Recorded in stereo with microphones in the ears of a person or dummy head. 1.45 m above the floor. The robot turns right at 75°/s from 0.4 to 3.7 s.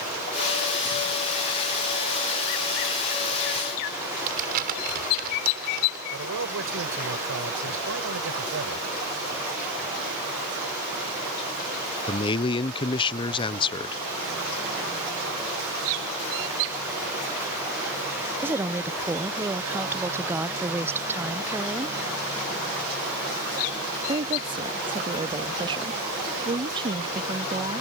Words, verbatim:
The Malian commissioners answered. Is it only the poor who are accountable to God for waste of time, Caroline? Very good, sir, said the able official. Will you change the things there?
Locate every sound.
4.3 s crumpling: 50° right (ahead or behind)
6.1 s a man speaking: 75° right (ahead or behind)
12.1 s a man speaking: 30° left (ahead or behind)
18.4 s a woman speaking: 10° right (ahead or behind)
24.1 s a woman speaking: 25° right (ahead or behind)